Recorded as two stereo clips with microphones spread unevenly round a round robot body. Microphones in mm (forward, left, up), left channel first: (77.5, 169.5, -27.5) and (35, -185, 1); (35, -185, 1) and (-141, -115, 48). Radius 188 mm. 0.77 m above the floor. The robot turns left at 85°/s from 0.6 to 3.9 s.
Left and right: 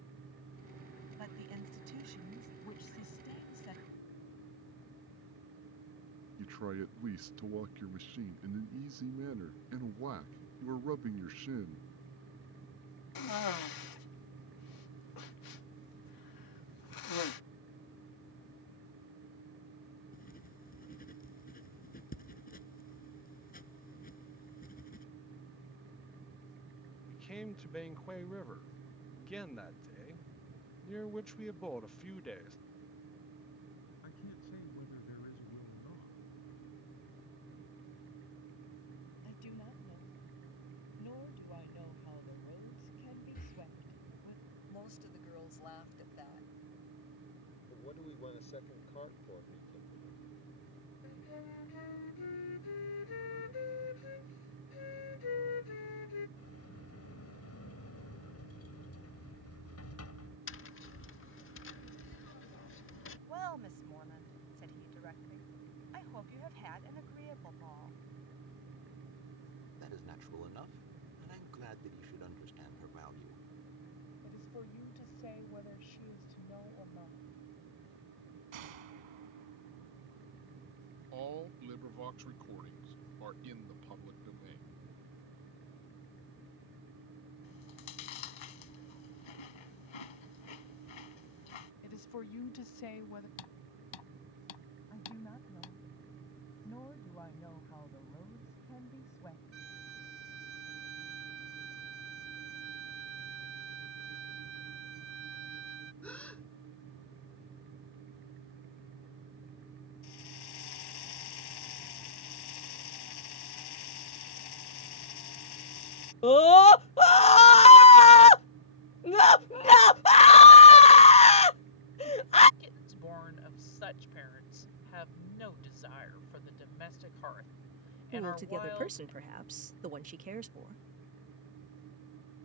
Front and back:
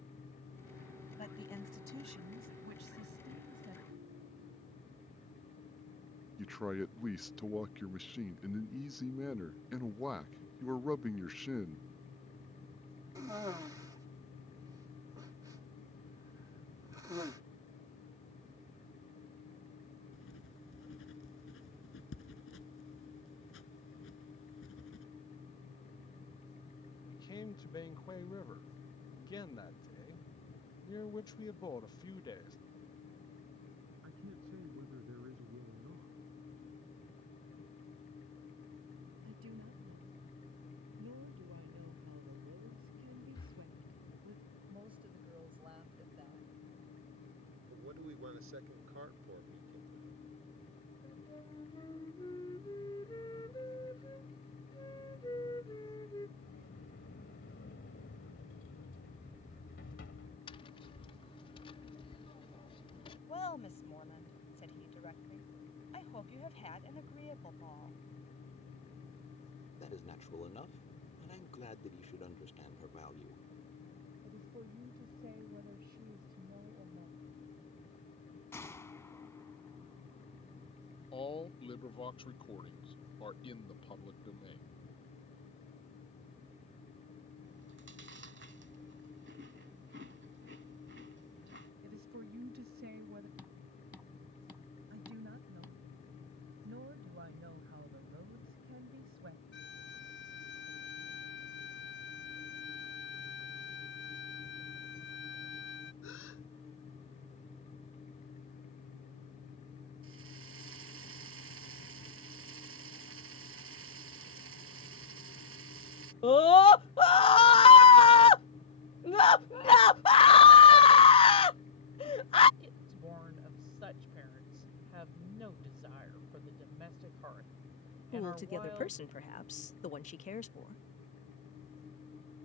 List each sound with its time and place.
1.2 s a woman speaking: 70° right; by 3.8 s 70° left
3.9 s a ringtone: 110° left
6.4 s a man speaking: 90° right
13.2 s a cough: 75° left
20.1 s writing: 15° left
27.1 s a man speaking: straight ahead
34.0 s a man speaking: 120° left
39.2 s a woman speaking: 115° left
43.4 s breathing: 30° left
44.7 s a woman speaking: 80° left
47.7 s a man speaking: 155° left
51.0 s a flute: 60° left
56.4 s a sliding door: 35° left
60.5 s tapping: 35° left
63.3 s a woman speaking: 80° right
69.8 s a man speaking: 75° right
74.2 s a woman speaking: 90° left
78.5 s a gunshot: 100° right
81.1 s a man speaking: 70° right
87.4 s chewing: 100° left
91.8 s a woman speaking: 105° left
93.4 s hammering: 70° left
94.9 s a woman speaking: 165° left
99.5 s a violin: 45° right
106.0 s a gasp: 5° right
110.0 s a drill: 115° left
116.2 s a scream: 20° left
122.6 s a woman speaking: 80° left
128.1 s a woman speaking: 30° right